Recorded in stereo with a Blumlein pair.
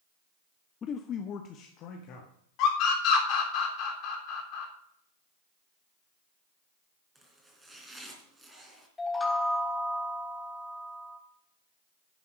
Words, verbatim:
What if we were to strike out?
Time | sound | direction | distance
0.8 | a man speaking | 25° left | 0.6 m
2.6 | a scream | 40° left | 3 m
7.2 | chopping | 10° right | 3 m
9.0 | a chime | 10° left | 1.5 m